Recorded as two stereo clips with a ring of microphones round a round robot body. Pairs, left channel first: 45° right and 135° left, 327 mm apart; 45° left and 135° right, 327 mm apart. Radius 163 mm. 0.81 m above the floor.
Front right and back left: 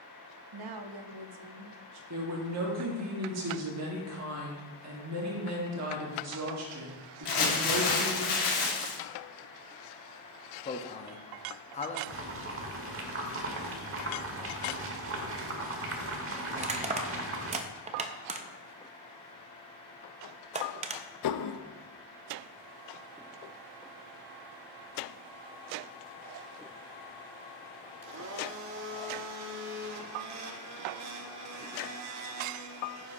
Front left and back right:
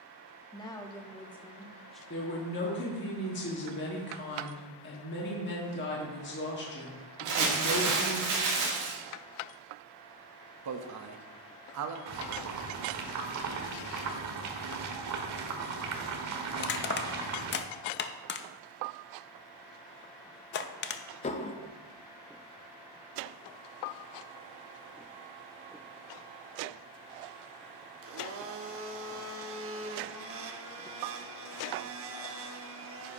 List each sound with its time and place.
0.5 s a woman speaking: 120° left, 0.8 m; by 2.0 s 135° left, 1.6 m
2.1 s a woman speaking: 100° left, 1.6 m
7.2 s crumpling: 105° right, 4.5 m
10.7 s a man speaking: 110° right, 0.9 m
12.1 s boiling: 175° right, 1.2 m
16.6 s crushing: 80° left, 0.5 m
21.2 s dishes clattering: 20° right, 0.6 m
28.0 s a blender: 175° left, 0.9 m